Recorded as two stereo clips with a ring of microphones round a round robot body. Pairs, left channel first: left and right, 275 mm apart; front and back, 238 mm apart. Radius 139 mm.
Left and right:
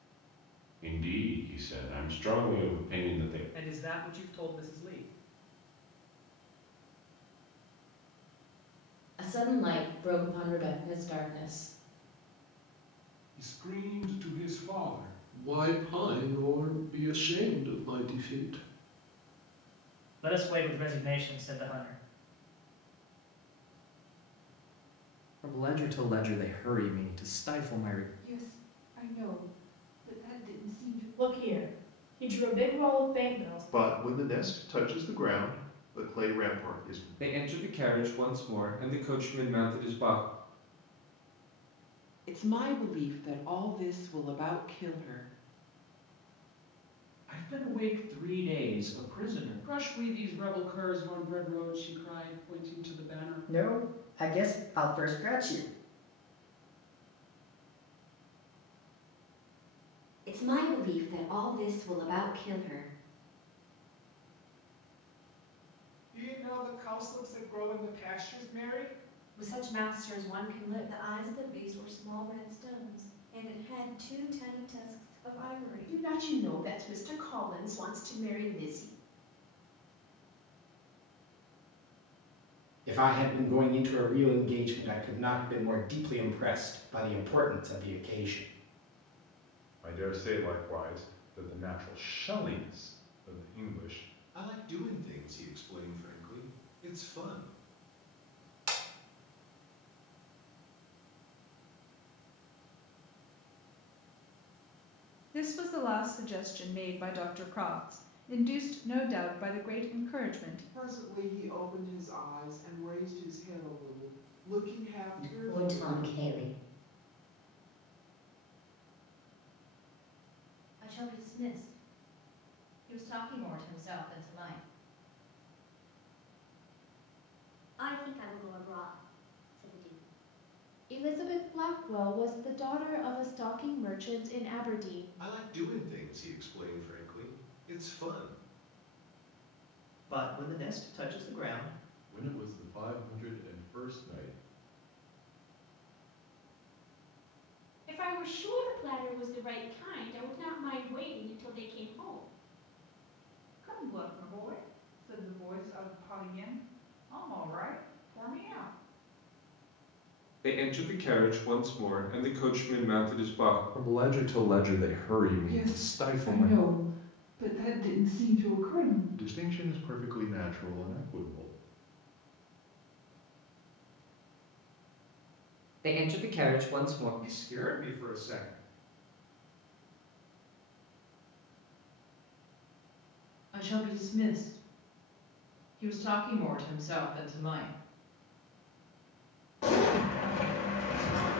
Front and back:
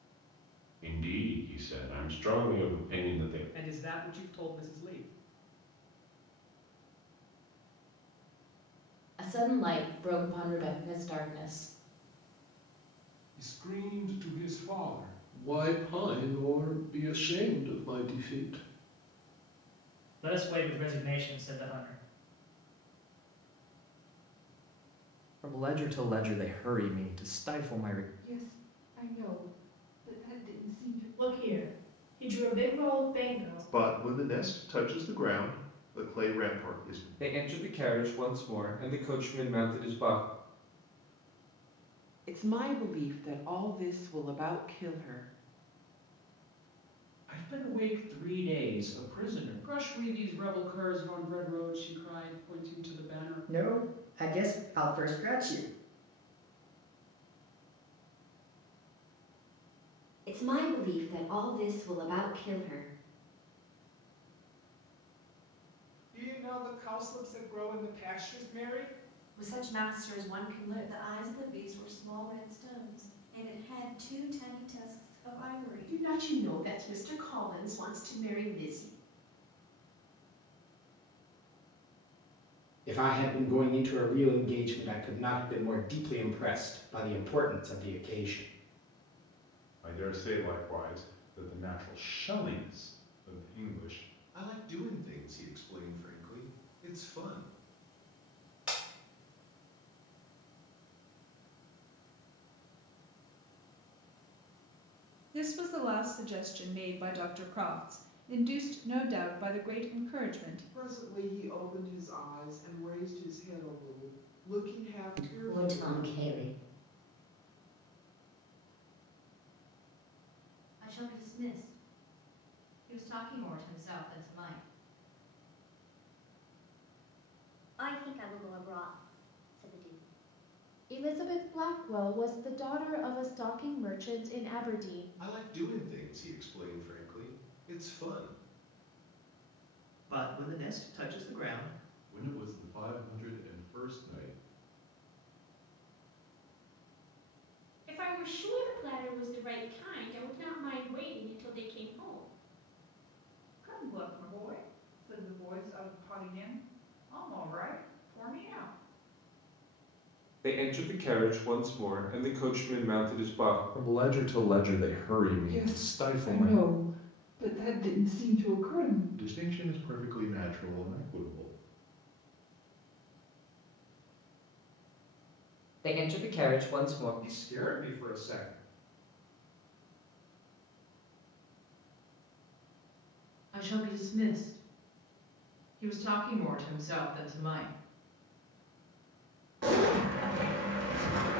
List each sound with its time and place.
0.8 s a man speaking: 135° right, 1.1 m
3.5 s a man speaking: 10° left, 0.6 m
9.2 s a woman speaking: 90° left, 1.1 m
13.4 s a man speaking: 125° right, 0.8 m
15.3 s a woman speaking: 80° right, 0.8 m
20.2 s a man speaking: 120° right, 1.8 m
25.4 s a man speaking: 95° left, 0.6 m
28.2 s a woman speaking: 100° right, 1.4 m
31.2 s a woman speaking: 130° right, 1.8 m
33.7 s a man speaking: 60° left, 0.7 m
37.2 s a man speaking: 100° right, 0.5 m
42.3 s a woman speaking: 110° left, 0.5 m
47.3 s a man speaking: 140° right, 1.2 m
49.6 s a woman speaking: 160° left, 1.7 m
53.5 s a man speaking: 155° left, 0.6 m
60.3 s a woman speaking: 105° right, 1.2 m
66.1 s a woman speaking: 150° left, 1.1 m
69.4 s a woman speaking: 160° left, 1.7 m
70.9 s a woman speaking: 160° right, 1.5 m
75.9 s a woman speaking: 170° right, 1.5 m
82.9 s a man speaking: 65° right, 1.9 m
89.8 s a man speaking: 10° right, 0.7 m
94.3 s a man speaking: 125° right, 1.2 m
98.7 s breaking glass: 95° right, 0.7 m
105.3 s a woman speaking: 165° left, 0.5 m
110.7 s a woman speaking: 85° right, 0.9 m
115.2 s a woman speaking: 150° left, 1.2 m
120.8 s a woman speaking: 135° right, 1.9 m
127.8 s a woman speaking: 85° left, 1.1 m
130.9 s a woman speaking: 65° left, 0.6 m
135.2 s a man speaking: 100° right, 1.7 m
140.1 s a man speaking: 160° left, 1.1 m
142.1 s a man speaking: 125° right, 1.8 m
147.9 s a woman speaking: 150° left, 1.4 m
153.6 s a woman speaking: 130° right, 0.9 m
160.4 s a man speaking: 105° left, 0.9 m
163.8 s a man speaking: 35° left, 0.5 m
165.5 s a woman speaking: 70° right, 0.9 m
169.1 s a man speaking: 175° left, 0.6 m
175.8 s a man speaking: 60° right, 0.6 m
177.2 s a man speaking: 110° right, 1.7 m
183.5 s a woman speaking: 160° left, 1.4 m
189.6 s a zipper: 150° left, 0.7 m